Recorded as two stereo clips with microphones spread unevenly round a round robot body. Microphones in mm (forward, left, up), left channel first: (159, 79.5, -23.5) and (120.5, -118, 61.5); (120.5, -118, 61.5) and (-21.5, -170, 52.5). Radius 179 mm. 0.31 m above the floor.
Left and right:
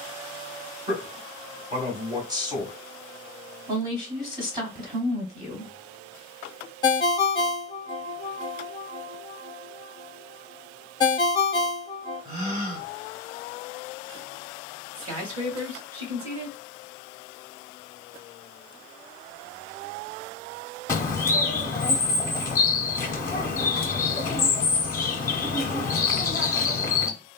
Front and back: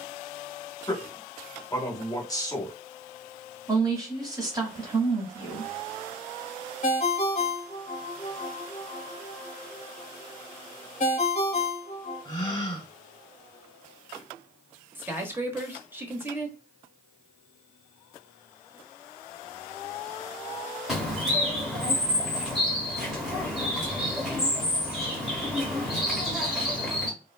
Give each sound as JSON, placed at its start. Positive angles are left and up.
{"t": 0.9, "sound": "a man speaking", "azimuth_deg": 0, "distance_m": 1.1}
{"t": 3.7, "sound": "a woman speaking", "azimuth_deg": 160, "distance_m": 1.1}
{"t": 6.8, "sound": "a ringtone", "azimuth_deg": 45, "distance_m": 0.6}
{"t": 12.2, "sound": "a gasp", "azimuth_deg": -35, "distance_m": 1.7}
{"t": 14.9, "sound": "a man speaking", "azimuth_deg": -90, "distance_m": 1.2}
{"t": 20.9, "sound": "a bird", "azimuth_deg": 115, "distance_m": 0.6}